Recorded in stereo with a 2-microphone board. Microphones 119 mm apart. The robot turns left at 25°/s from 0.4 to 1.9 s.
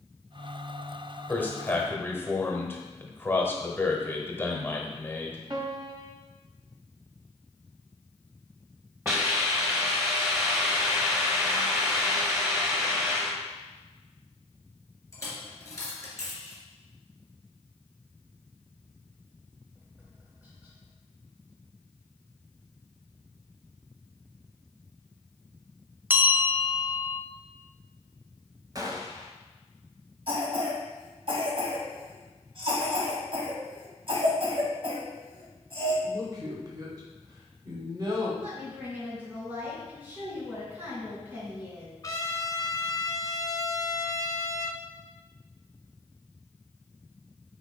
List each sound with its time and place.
1.3 s a man speaking: 15° left (ahead or behind), 1.0 m; by 5.4 s 20° left (ahead or behind), 1.0 m
5.5 s a piano: 40° right (ahead or behind), 0.9 m
9.1 s a hiss: 25° right (ahead or behind), 1.7 m
15.1 s a dropped coin: 25° left (ahead or behind), 2 m
19.8 s tapping: 15° right (ahead or behind), 1.8 m
26.1 s a bell: 15° right (ahead or behind), 0.5 m
28.8 s a gunshot: 30° right (ahead or behind), 0.8 m
30.3 s a cough: 50° right (ahead or behind), 1.7 m
36.0 s a woman speaking: 35° right (ahead or behind), 1.2 m
38.4 s a woman speaking: 15° right (ahead or behind), 3 m
42.0 s a trumpet: 30° left (ahead or behind), 0.7 m